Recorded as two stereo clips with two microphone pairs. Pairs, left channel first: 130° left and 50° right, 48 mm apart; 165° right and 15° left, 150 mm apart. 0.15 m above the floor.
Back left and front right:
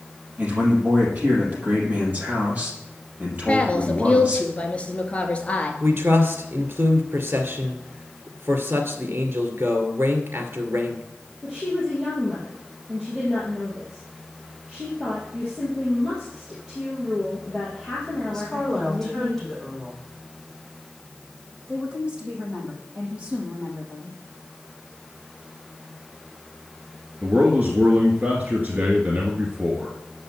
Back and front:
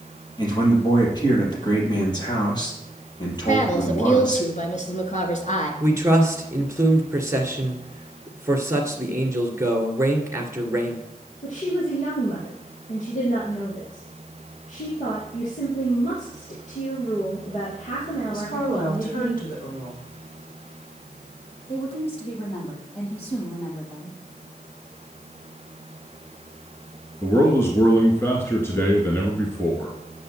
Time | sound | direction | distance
0.4 | a man speaking | 105° right | 4 m
3.5 | a woman speaking | 175° right | 2 m
5.8 | a man speaking | 55° right | 2 m
11.4 | a woman speaking | 130° right | 3.5 m
18.3 | a woman speaking | 145° right | 6 m
21.7 | a woman speaking | 120° right | 5.5 m
27.2 | a man speaking | 95° right | 1.9 m